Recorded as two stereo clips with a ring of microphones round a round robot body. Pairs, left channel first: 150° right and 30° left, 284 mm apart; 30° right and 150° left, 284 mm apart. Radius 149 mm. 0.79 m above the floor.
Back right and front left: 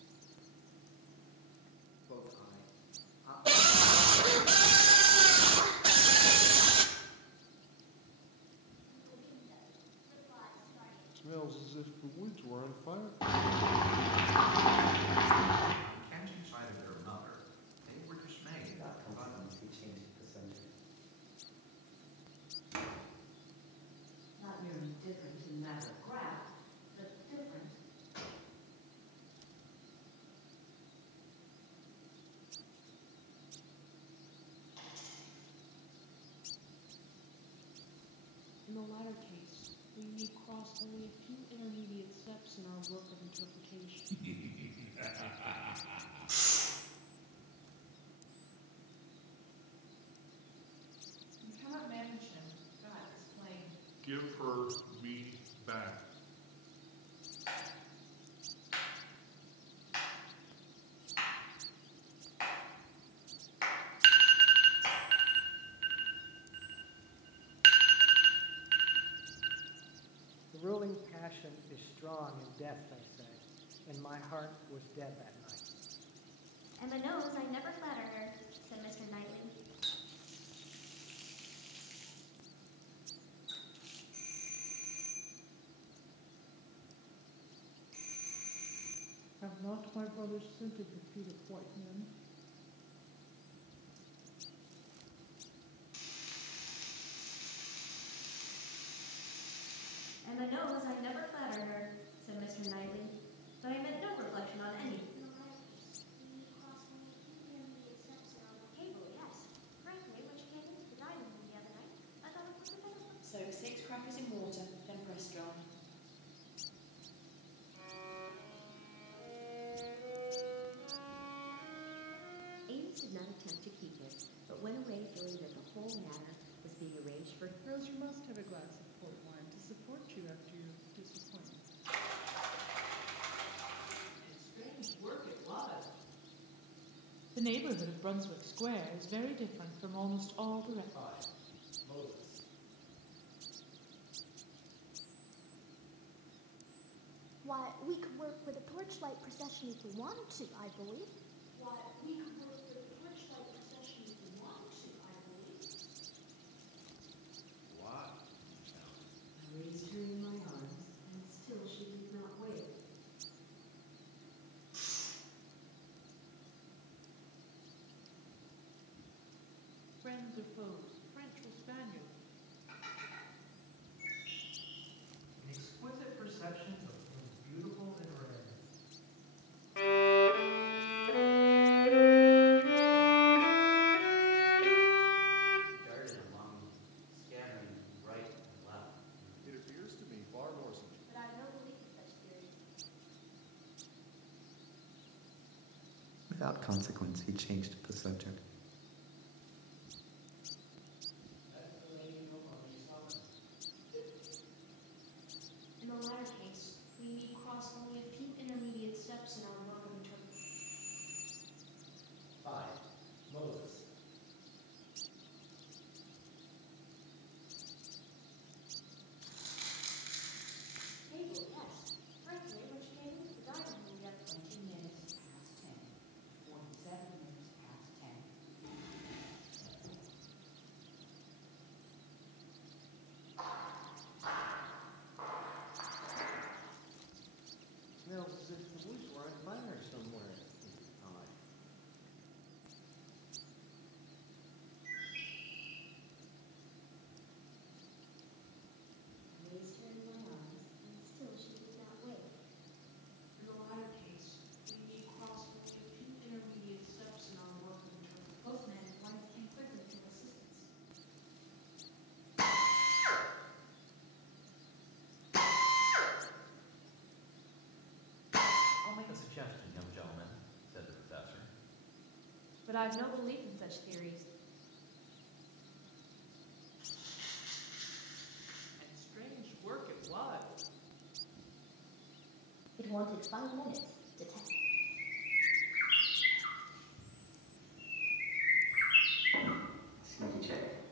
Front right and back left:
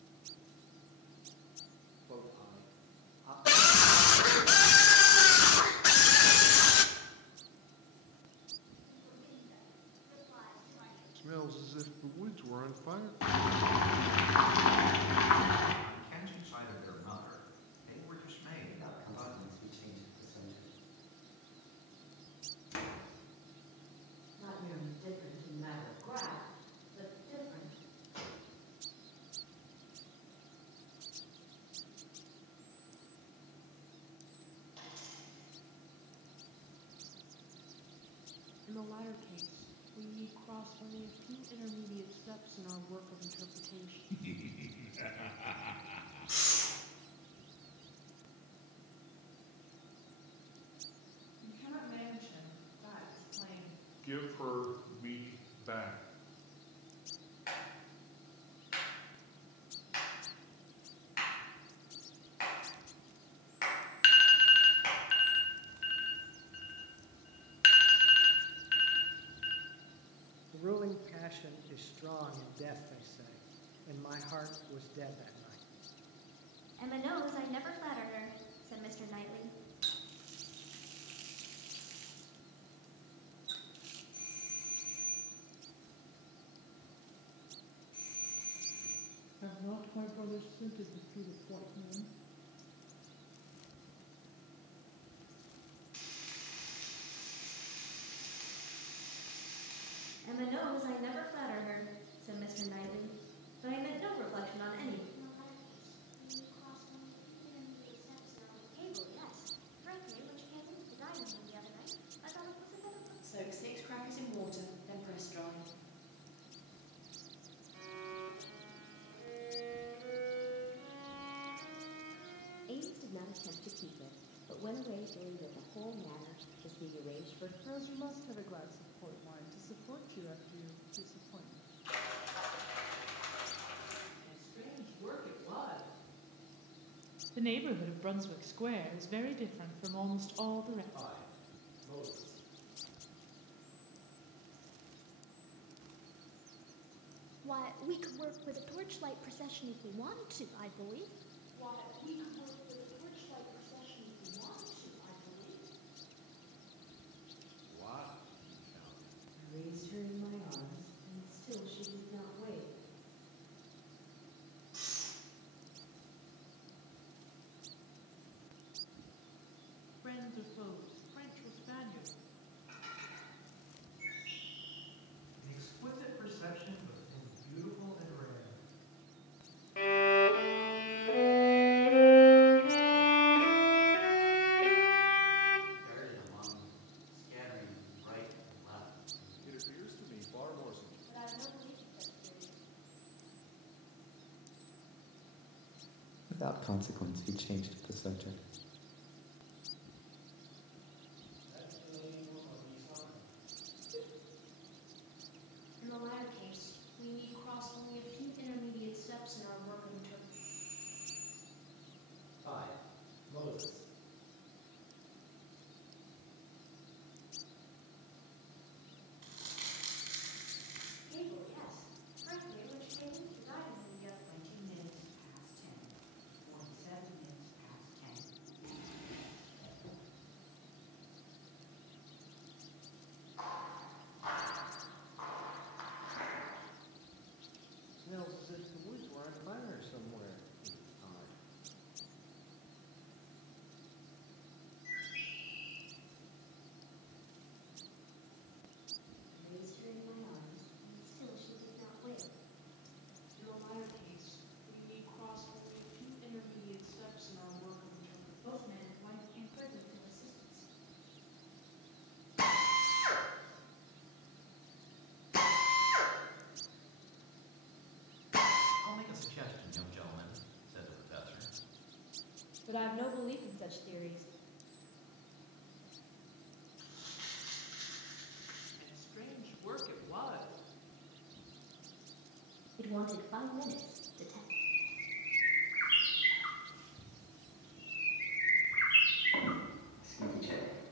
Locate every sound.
2.1 s a man speaking: 155° right, 0.9 m
3.5 s a scream: 35° right, 0.6 m
8.8 s a woman speaking: 160° right, 2.5 m
11.2 s a man speaking: 150° left, 0.6 m
13.2 s boiling: 75° right, 0.7 m
15.8 s a man speaking: 5° right, 2.0 m
18.7 s a man speaking: 55° right, 2.5 m
22.7 s a door slam: 10° left, 1.2 m
24.4 s a woman speaking: 130° right, 3.5 m
28.1 s a pop: 100° right, 4.5 m
34.8 s a dropped coin: 115° right, 4.5 m
38.7 s a woman speaking: 145° right, 0.6 m
44.1 s laughter: 10° right, 0.9 m
46.3 s breathing: 10° left, 2 m
51.4 s a woman speaking: straight ahead, 1.7 m
54.0 s a man speaking: 50° left, 1.1 m
57.5 s a clap: 90° right, 3 m
64.0 s an alarm: 15° left, 0.9 m
70.5 s a man speaking: 130° left, 0.6 m
76.8 s a woman speaking: straight behind, 1.1 m
79.8 s a running tap: 120° left, 0.6 m
84.1 s a doorbell: 70° right, 0.9 m
89.4 s a woman speaking: 65° right, 0.7 m
95.9 s frying: 115° right, 1.6 m
100.2 s a woman speaking: 165° right, 1.5 m
105.1 s a woman speaking: 25° right, 1.7 m
108.7 s a woman speaking: 175° right, 1.1 m
113.2 s a woman speaking: 85° right, 1.7 m
117.7 s a violin: 100° left, 1.0 m
122.7 s a woman speaking: 35° left, 0.6 m
127.7 s a woman speaking: 35° left, 0.7 m
131.8 s a splash: 5° left, 0.9 m
134.2 s a woman speaking: 150° right, 3.5 m
137.4 s a woman speaking: 95° left, 0.7 m
140.9 s a man speaking: 130° right, 3 m
147.4 s a woman speaking: 105° left, 0.5 m
151.6 s a woman speaking: 95° right, 2.5 m
157.7 s a man speaking: straight behind, 0.7 m
159.4 s a woman speaking: 115° right, 4.5 m
164.7 s breathing: 70° left, 1.5 m
170.0 s a woman speaking: 15° right, 1.0 m
172.7 s dishes clattering: 145° right, 3.5 m
174.0 s a bird: 125° right, 4 m
175.4 s a man speaking: straight ahead, 2.5 m
179.8 s a violin: 95° right, 0.6 m
185.7 s a man speaking: 30° right, 3.5 m
189.4 s a man speaking: straight ahead, 0.8 m
191.1 s a woman speaking: 40° left, 1.9 m
196.3 s a man speaking: 40° left, 0.6 m
201.4 s a man speaking: 135° right, 4 m
203.9 s a cowbell: 130° right, 3.5 m
205.8 s a woman speaking: 85° right, 1.9 m
210.3 s a doorbell: 150° right, 3.5 m
212.4 s a man speaking: 90° right, 3 m
219.2 s crumpling: 95° left, 2.5 m
221.1 s a woman speaking: 70° right, 2.5 m
224.3 s a woman speaking: 75° right, 1.9 m
228.5 s a drawer: 95° right, 1.3 m
233.4 s footsteps: 5° right, 1.9 m; by 236.7 s 90° right, 1.9 m
238.0 s a man speaking: 85° right, 1.1 m
244.8 s a bird: 35° right, 1.9 m
249.3 s a woman speaking: 40° right, 1.7 m
253.4 s a woman speaking: 105° right, 2.5 m
258.4 s a woman speaking: 100° right, 3 m
262.4 s a drill: 90° right, 1.2 m
268.8 s a man speaking: 130° left, 1.6 m
272.7 s a woman speaking: 35° left, 0.9 m
276.8 s crumpling: 110° right, 4 m
278.8 s a woman speaking: 10° right, 1.3 m
282.8 s a woman speaking: 135° left, 1.1 m
284.5 s a bird: 110° right, 1.3 m
289.3 s a squeak: 20° right, 2.5 m